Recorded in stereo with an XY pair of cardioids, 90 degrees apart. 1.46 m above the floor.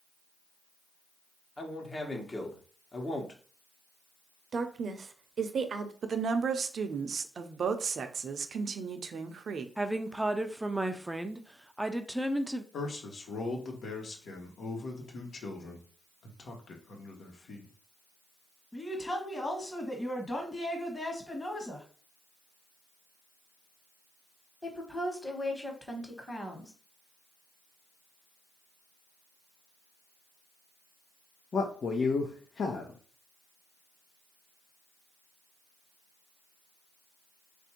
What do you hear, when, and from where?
1.6 s a man speaking: 35° left, 1.1 m
4.5 s a woman speaking: 55° right, 0.7 m
6.0 s a woman speaking: 55° right, 0.6 m
9.8 s a woman speaking: 10° right, 0.5 m
12.7 s a man speaking: 65° left, 1.2 m
18.7 s a woman speaking: 20° left, 1.6 m
24.6 s a woman speaking: 15° left, 1.4 m
31.5 s a man speaking: 55° left, 0.8 m